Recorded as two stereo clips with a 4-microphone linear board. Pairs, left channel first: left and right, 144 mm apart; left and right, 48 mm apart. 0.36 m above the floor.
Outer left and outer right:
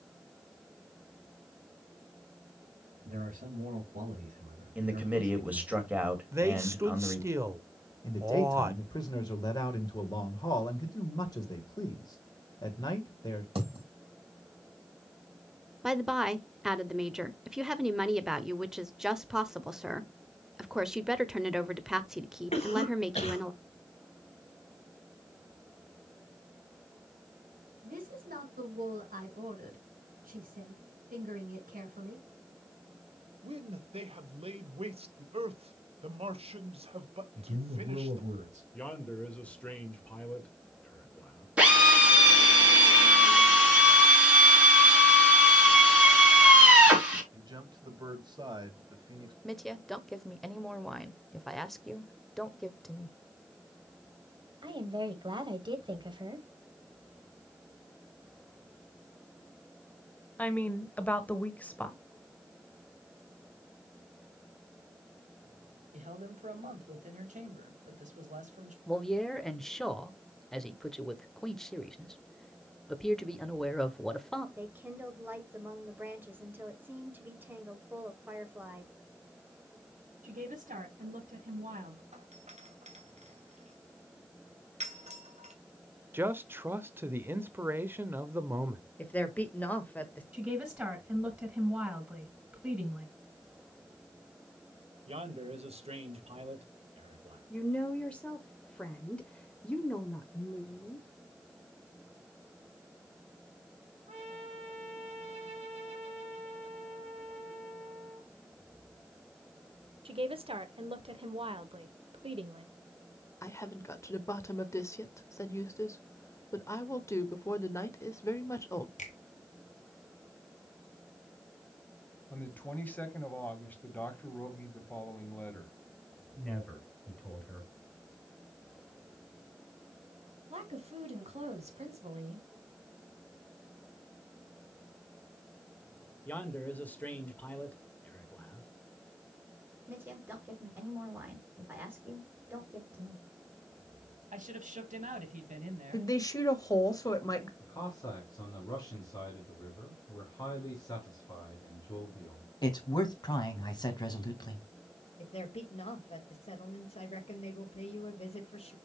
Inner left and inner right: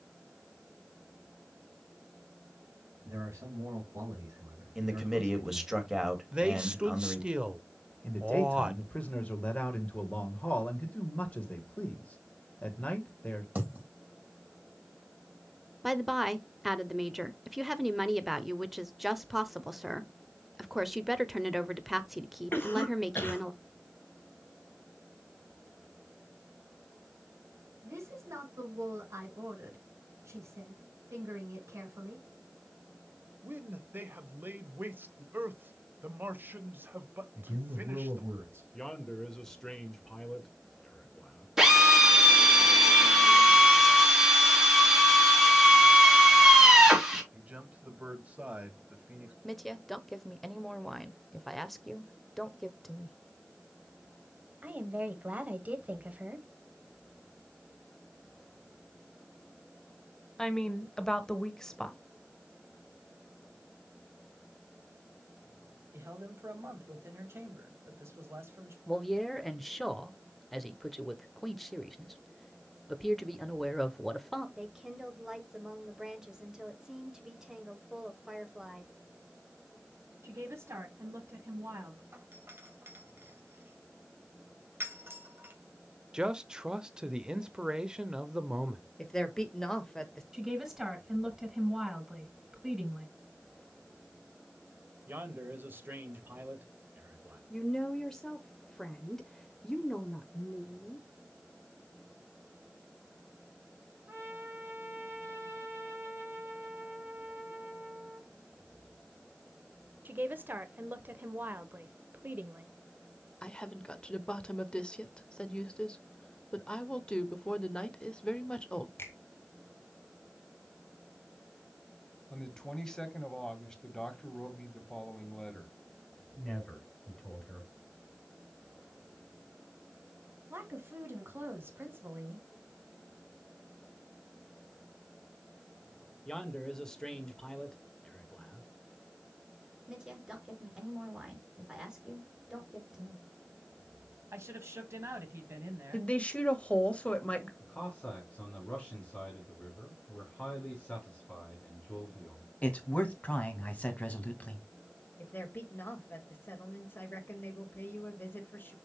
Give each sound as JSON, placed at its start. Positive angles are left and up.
{"t": 3.0, "sound": "a man speaking", "side_deg": -75, "distance_m": 3.5}
{"t": 4.8, "sound": "a man speaking", "side_deg": -10, "distance_m": 2.0}
{"t": 6.3, "sound": "a man speaking", "side_deg": -20, "distance_m": 0.9}
{"t": 8.0, "sound": "a man speaking", "side_deg": 25, "distance_m": 1.4}
{"t": 13.6, "sound": "a dropped coin", "side_deg": -40, "distance_m": 3.0}
{"t": 15.8, "sound": "a woman speaking", "side_deg": -5, "distance_m": 0.9}
{"t": 22.5, "sound": "a cough", "side_deg": 45, "distance_m": 2.5}
{"t": 27.8, "sound": "a woman speaking", "side_deg": -75, "distance_m": 4.0}
{"t": 33.4, "sound": "a man speaking", "side_deg": -40, "distance_m": 1.2}
{"t": 37.4, "sound": "a man speaking", "side_deg": -55, "distance_m": 3.5}
{"t": 38.7, "sound": "a man speaking", "side_deg": 10, "distance_m": 1.4}
{"t": 41.6, "sound": "a drill", "side_deg": -10, "distance_m": 4.5}
{"t": 47.3, "sound": "a man speaking", "side_deg": -30, "distance_m": 2.0}
{"t": 49.4, "sound": "a woman speaking", "side_deg": 0, "distance_m": 0.9}
{"t": 54.6, "sound": "a woman speaking", "side_deg": -30, "distance_m": 1.8}
{"t": 60.4, "sound": "a woman speaking", "side_deg": 10, "distance_m": 1.2}
{"t": 65.9, "sound": "a man speaking", "side_deg": -60, "distance_m": 2.5}
{"t": 68.9, "sound": "a man speaking", "side_deg": 5, "distance_m": 0.9}
{"t": 74.6, "sound": "a woman speaking", "side_deg": -15, "distance_m": 1.2}
{"t": 80.2, "sound": "a woman speaking", "side_deg": -65, "distance_m": 4.0}
{"t": 82.1, "sound": "a doorbell", "side_deg": -50, "distance_m": 1.9}
{"t": 86.1, "sound": "a man speaking", "side_deg": -15, "distance_m": 0.8}
{"t": 89.0, "sound": "a woman speaking", "side_deg": 10, "distance_m": 1.4}
{"t": 90.3, "sound": "a woman speaking", "side_deg": -15, "distance_m": 3.0}
{"t": 95.1, "sound": "a man speaking", "side_deg": -45, "distance_m": 1.7}
{"t": 97.5, "sound": "a woman speaking", "side_deg": 10, "distance_m": 1.0}
{"t": 104.1, "sound": "a trumpet", "side_deg": -50, "distance_m": 3.5}
{"t": 110.0, "sound": "a woman speaking", "side_deg": -40, "distance_m": 1.1}
{"t": 113.4, "sound": "a woman speaking", "side_deg": 20, "distance_m": 0.9}
{"t": 119.0, "sound": "a finger snap", "side_deg": 55, "distance_m": 2.0}
{"t": 122.3, "sound": "a man speaking", "side_deg": 10, "distance_m": 1.8}
{"t": 126.3, "sound": "a man speaking", "side_deg": 5, "distance_m": 4.0}
{"t": 130.5, "sound": "a woman speaking", "side_deg": -45, "distance_m": 3.0}
{"t": 136.2, "sound": "a man speaking", "side_deg": 10, "distance_m": 1.4}
{"t": 139.9, "sound": "a woman speaking", "side_deg": -15, "distance_m": 5.0}
{"t": 144.3, "sound": "a man speaking", "side_deg": -60, "distance_m": 2.0}
{"t": 145.9, "sound": "a woman speaking", "side_deg": 25, "distance_m": 1.6}
{"t": 147.6, "sound": "a man speaking", "side_deg": 25, "distance_m": 3.0}
{"t": 152.6, "sound": "a man speaking", "side_deg": 30, "distance_m": 2.0}
{"t": 155.2, "sound": "a woman speaking", "side_deg": 45, "distance_m": 1.8}